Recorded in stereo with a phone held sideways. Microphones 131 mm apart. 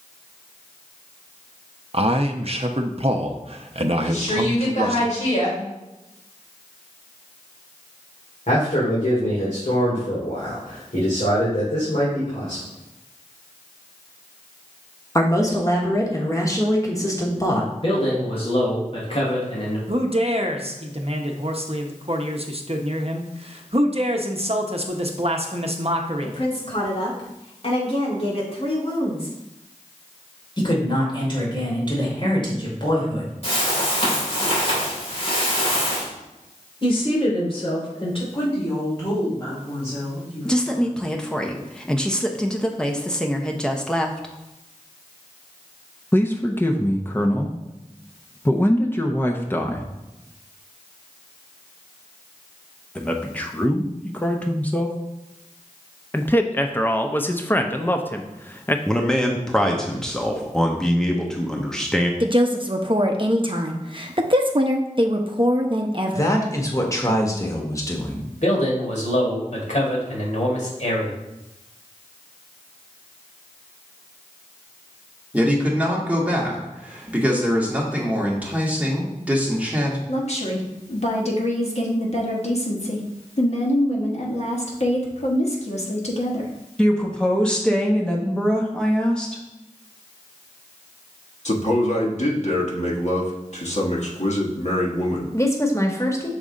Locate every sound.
1.9 s a man speaking: 45° right (ahead or behind), 0.5 m
4.0 s a woman speaking: 60° left (ahead or behind), 3.5 m
8.5 s a man speaking: 55° left (ahead or behind), 2.5 m
15.2 s a man speaking: 25° left (ahead or behind), 1.2 m
17.8 s a man speaking: 45° left (ahead or behind), 1.4 m
19.9 s a man speaking: 45° right (ahead or behind), 0.7 m
26.2 s a woman speaking: 45° left (ahead or behind), 2 m
30.6 s a man speaking: 35° left (ahead or behind), 2.5 m
33.4 s a whoosh: 45° left (ahead or behind), 3 m
36.8 s a woman speaking: 40° left (ahead or behind), 2.5 m
38.3 s a woman speaking: 40° left (ahead or behind), 3 m
40.5 s a woman speaking: 5° left (ahead or behind), 0.7 m
46.1 s a man speaking: 15° left (ahead or behind), 0.6 m
53.0 s a man speaking: 10° left (ahead or behind), 0.8 m
56.1 s a man speaking: 15° left (ahead or behind), 0.6 m
58.9 s a man speaking: 5° left (ahead or behind), 0.7 m
62.2 s a woman speaking: 40° right (ahead or behind), 0.7 m
66.1 s a man speaking: 25° left (ahead or behind), 1.1 m
68.4 s a man speaking: 60° left (ahead or behind), 1.9 m
75.3 s a man speaking: 10° right (ahead or behind), 1.6 m
80.1 s a woman speaking: 55° left (ahead or behind), 1.3 m
86.8 s a woman speaking: 5° left (ahead or behind), 1.1 m
91.5 s a man speaking: 60° left (ahead or behind), 1.4 m
95.3 s a woman speaking: 20° left (ahead or behind), 1.0 m